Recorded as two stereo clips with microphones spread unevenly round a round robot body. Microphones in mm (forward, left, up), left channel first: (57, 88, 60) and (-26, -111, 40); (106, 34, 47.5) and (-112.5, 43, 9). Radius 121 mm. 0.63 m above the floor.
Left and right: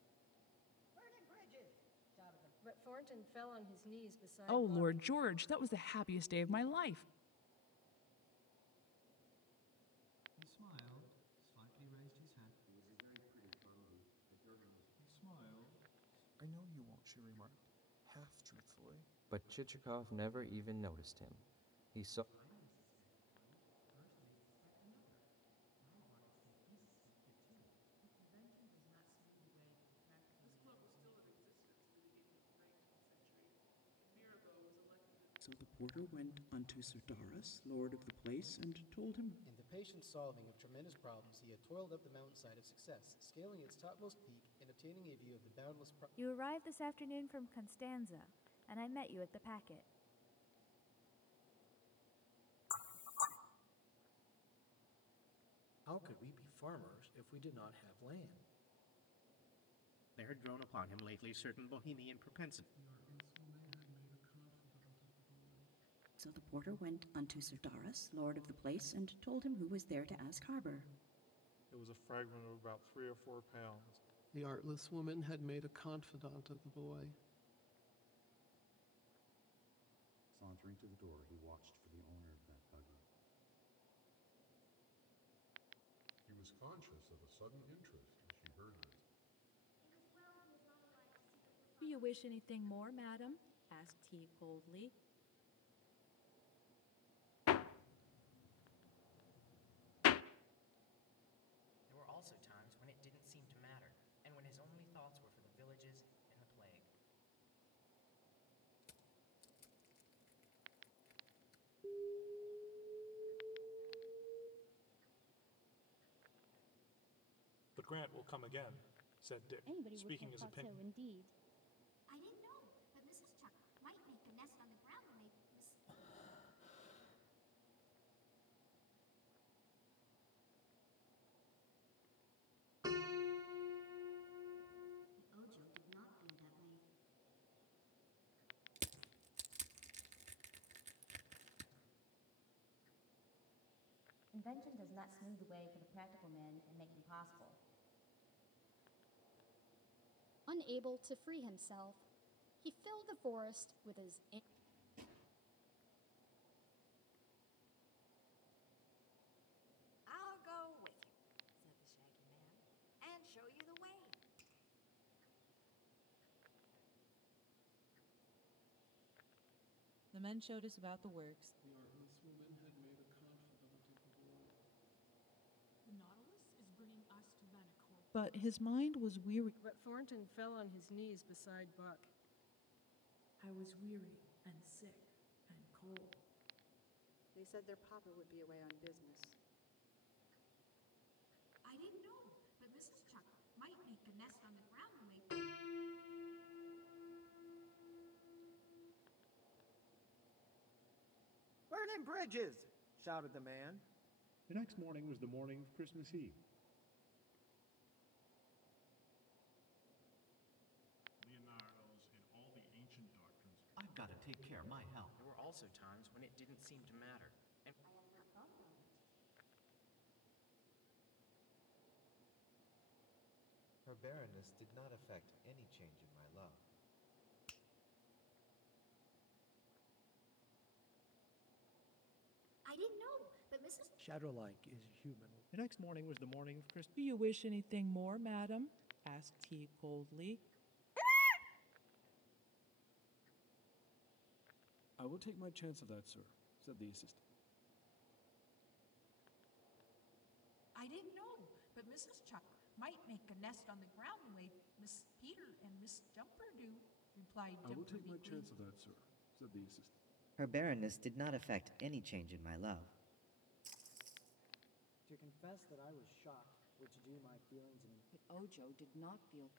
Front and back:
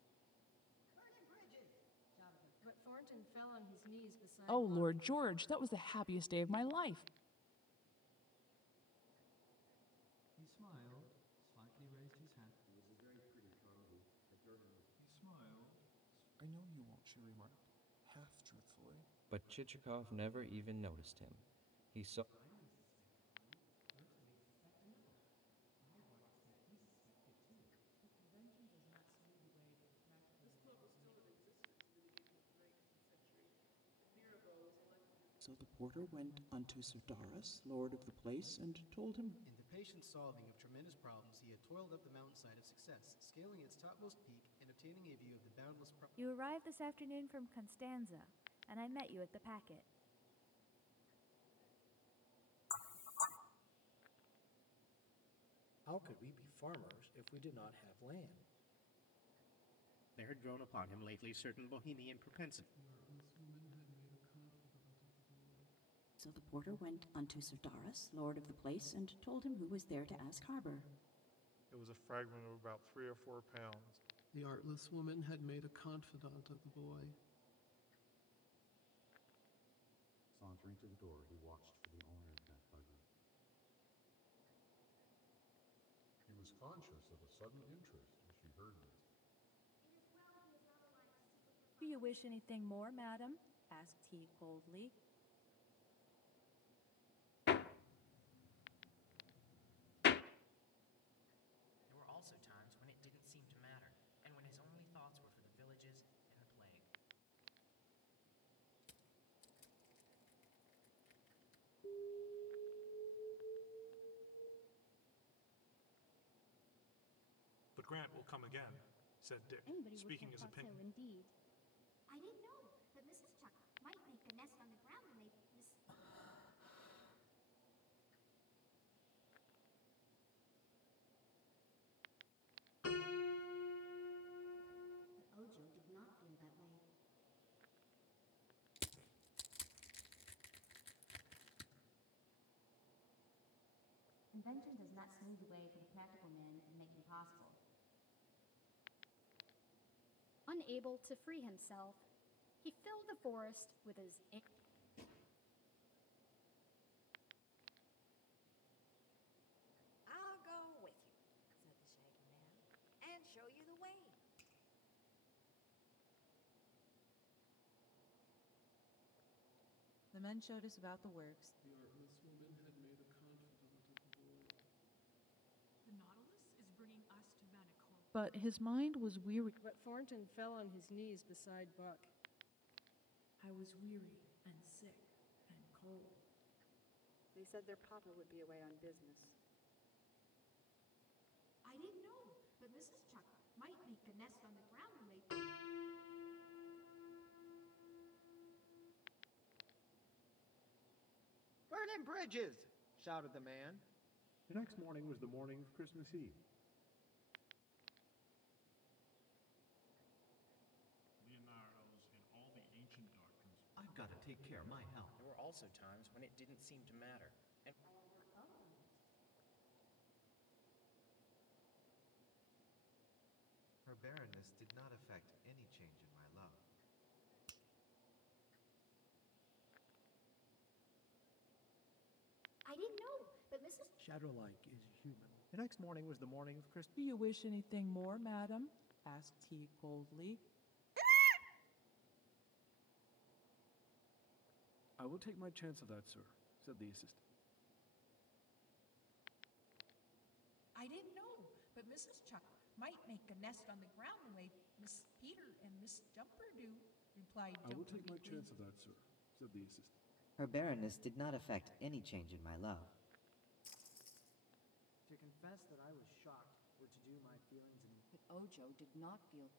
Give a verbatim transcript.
But Thornton fell on his knees beside... Oh, Lord George, that was the happiest day of my life. He smiled, slightly raised his head. It was a very pretty photo, but Durgan was... He smiled. I know you won't, she remarked, half truthfully. But Chichikov never even noticed him. He saw... So the porter went unto Sir Doris, lord of the place, and told him, in the patient solving of tremendous problems, he had toiled up the mountainside of success, scaling its topmost peak and obtaining a view of the boundless... Pro you arrived this afternoon from Constanza, and I met you at the packet. How could we be farmers if we did not have land? There had grown upon him lately certain bohemian propensity. So the porter went unto Sir Doris, lord of the place, and told him who was there to ask harbour. It was a fragment of about three or four pounds. The artless woman had made a confidant of the boy. Sauntering to the door, he watched for the owner of that buggy. He was conscious of a sudden interest as she heard it. Do you wish anything more, madam? Asked he coldly. Also times when it didn't seem to matter, and when his only thoughts were for the villages and the plague. But Grant will come again, said Dick, Anybody speaking his opinion. So indeed. I didn't know, but Missus Chuck might make a nest on the ground when they... Miss Invention does not smooth the way for the practical men and make them possible. Unable to free himself, he filled the forest with his... I'll go with you, said the Shaggy Man, and show you the way. The men showed us about the works. The artless woman had made a confidant of the boy. The Nautilus is bringing us to Vanacore. But his mind was weary. But Thornton fell on his knees beside Buck. I was weary and sick and cold. They said their papa would be away on business. I didn't know, but Missus Chuck might make a nest on the ground when they... Burning bridges! Shouted the man. The next morning was the morning of Christmas Eve. Leonardo's and all the ancient doctrines. I've got to take care of my health. There were also times when it didn't seem to matter. And her barrenness did not affect any change in my love. I didn't know, but Missus Shadowlike is human. The next morning was the morning of Christmas. Do you wish anything more, madam? Asked he coldly. I will take my chance of that, sir, said the assistant. I didn't know, but Missus Chuck might make a nest on the ground the way Miss Peter and Miss Jumper do, replied Jumper. I will take my chance of that, sir, said the assistant. Her barrenness did not affect any change in my love. To confess that I was shocked were to do my feelings in... But Ojo did not feel...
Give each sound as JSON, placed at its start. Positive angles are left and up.
{"t": 0.9, "sound": "a man speaking", "azimuth_deg": -30, "distance_m": 4.0}
{"t": 2.6, "sound": "a woman speaking", "azimuth_deg": -20, "distance_m": 3.0}
{"t": 4.5, "sound": "a woman speaking", "azimuth_deg": 70, "distance_m": 0.7}
{"t": 10.4, "sound": "a man speaking", "azimuth_deg": -90, "distance_m": 6.0}
{"t": 12.7, "sound": "a man speaking", "azimuth_deg": -55, "distance_m": 6.0}
{"t": 15.0, "sound": "a man speaking", "azimuth_deg": 5, "distance_m": 6.0}
{"t": 16.4, "sound": "a man speaking", "azimuth_deg": -160, "distance_m": 1.1}
{"t": 19.3, "sound": "a man speaking", "azimuth_deg": -170, "distance_m": 0.8}
{"t": 22.3, "sound": "a woman speaking", "azimuth_deg": -80, "distance_m": 8.5}
{"t": 28.2, "sound": "a woman speaking", "azimuth_deg": -80, "distance_m": 7.0}
{"t": 30.4, "sound": "a woman speaking", "azimuth_deg": -60, "distance_m": 7.5}
{"t": 35.4, "sound": "a woman speaking", "azimuth_deg": 115, "distance_m": 2.0}
{"t": 39.5, "sound": "a man speaking", "azimuth_deg": 0, "distance_m": 2.5}
{"t": 46.2, "sound": "a woman speaking", "azimuth_deg": 145, "distance_m": 0.6}
{"t": 52.7, "sound": "knocking", "azimuth_deg": 40, "distance_m": 1.2}
{"t": 55.9, "sound": "a man speaking", "azimuth_deg": 55, "distance_m": 1.9}
{"t": 60.2, "sound": "a man speaking", "azimuth_deg": 50, "distance_m": 1.0}
{"t": 62.8, "sound": "a woman speaking", "azimuth_deg": -80, "distance_m": 8.0}
{"t": 66.2, "sound": "a woman speaking", "azimuth_deg": -75, "distance_m": 1.4}
{"t": 71.7, "sound": "a man speaking", "azimuth_deg": 115, "distance_m": 1.1}
{"t": 74.3, "sound": "a woman speaking", "azimuth_deg": -30, "distance_m": 1.4}
{"t": 80.3, "sound": "a man speaking", "azimuth_deg": -75, "distance_m": 2.0}
{"t": 86.3, "sound": "a man speaking", "azimuth_deg": -80, "distance_m": 4.0}
{"t": 89.8, "sound": "a woman speaking", "azimuth_deg": -35, "distance_m": 8.5}
{"t": 91.8, "sound": "a woman speaking", "azimuth_deg": 85, "distance_m": 1.1}
{"t": 97.5, "sound": "hammering", "azimuth_deg": 45, "distance_m": 0.6}
{"t": 101.9, "sound": "a man speaking", "azimuth_deg": 20, "distance_m": 4.5}
{"t": 108.8, "sound": "crushing", "azimuth_deg": 20, "distance_m": 3.5}
{"t": 111.8, "sound": "an alarm", "azimuth_deg": -25, "distance_m": 5.5}
{"t": 117.8, "sound": "a man speaking", "azimuth_deg": 0, "distance_m": 2.0}
{"t": 119.7, "sound": "a woman speaking", "azimuth_deg": -60, "distance_m": 0.8}
{"t": 122.1, "sound": "a woman speaking", "azimuth_deg": -85, "distance_m": 5.5}
{"t": 125.9, "sound": "breathing", "azimuth_deg": 5, "distance_m": 4.5}
{"t": 132.8, "sound": "a piano", "azimuth_deg": -35, "distance_m": 2.5}
{"t": 135.2, "sound": "a woman speaking", "azimuth_deg": -85, "distance_m": 9.0}
{"t": 138.8, "sound": "crushing", "azimuth_deg": -70, "distance_m": 1.7}
{"t": 144.3, "sound": "a woman speaking", "azimuth_deg": -20, "distance_m": 5.0}
{"t": 150.5, "sound": "a woman speaking", "azimuth_deg": -100, "distance_m": 0.9}
{"t": 154.5, "sound": "a drawer", "azimuth_deg": -60, "distance_m": 7.0}
{"t": 160.1, "sound": "a woman speaking", "azimuth_deg": 55, "distance_m": 1.8}
{"t": 164.4, "sound": "a finger snap", "azimuth_deg": -40, "distance_m": 9.5}
{"t": 170.1, "sound": "a woman speaking", "azimuth_deg": -80, "distance_m": 0.7}
{"t": 171.6, "sound": "a woman speaking", "azimuth_deg": -50, "distance_m": 9.0}
{"t": 175.8, "sound": "a woman speaking", "azimuth_deg": 0, "distance_m": 6.5}
{"t": 178.1, "sound": "a woman speaking", "azimuth_deg": 110, "distance_m": 0.6}
{"t": 179.6, "sound": "a woman speaking", "azimuth_deg": 55, "distance_m": 1.0}
{"t": 183.4, "sound": "a woman speaking", "azimuth_deg": -35, "distance_m": 8.5}
{"t": 187.3, "sound": "a woman speaking", "azimuth_deg": 85, "distance_m": 2.0}
{"t": 191.6, "sound": "a woman speaking", "azimuth_deg": -90, "distance_m": 6.5}
{"t": 195.3, "sound": "a piano", "azimuth_deg": 30, "distance_m": 0.9}
{"t": 201.7, "sound": "a man speaking", "azimuth_deg": -145, "distance_m": 1.0}
{"t": 204.5, "sound": "a man speaking", "azimuth_deg": -90, "distance_m": 1.1}
{"t": 211.2, "sound": "a man speaking", "azimuth_deg": 30, "distance_m": 4.5}
{"t": 213.8, "sound": "a man speaking", "azimuth_deg": -55, "distance_m": 4.5}
{"t": 215.2, "sound": "a man speaking", "azimuth_deg": 50, "distance_m": 2.5}
{"t": 217.8, "sound": "a woman speaking", "azimuth_deg": -65, "distance_m": 5.5}
{"t": 223.9, "sound": "a man speaking", "azimuth_deg": 5, "distance_m": 3.0}
{"t": 227.5, "sound": "a finger snap", "azimuth_deg": 155, "distance_m": 0.7}
{"t": 232.7, "sound": "a woman speaking", "azimuth_deg": -90, "distance_m": 2.0}
{"t": 234.0, "sound": "a man speaking", "azimuth_deg": -30, "distance_m": 0.8}
{"t": 235.5, "sound": "a man speaking", "azimuth_deg": 80, "distance_m": 0.7}
{"t": 237.0, "sound": "a woman speaking", "azimuth_deg": -80, "distance_m": 0.7}
{"t": 241.0, "sound": "a baby crying", "azimuth_deg": 155, "distance_m": 0.8}
{"t": 245.0, "sound": "a man speaking", "azimuth_deg": 95, "distance_m": 0.8}
{"t": 250.8, "sound": "a woman speaking", "azimuth_deg": 45, "distance_m": 3.0}
{"t": 257.6, "sound": "a man speaking", "azimuth_deg": 55, "distance_m": 1.6}
{"t": 260.4, "sound": "a man speaking", "azimuth_deg": -75, "distance_m": 0.9}
{"t": 263.6, "sound": "a splash", "azimuth_deg": -55, "distance_m": 4.0}
{"t": 265.1, "sound": "a man speaking", "azimuth_deg": 5, "distance_m": 1.8}
{"t": 268.1, "sound": "a woman speaking", "azimuth_deg": 40, "distance_m": 1.3}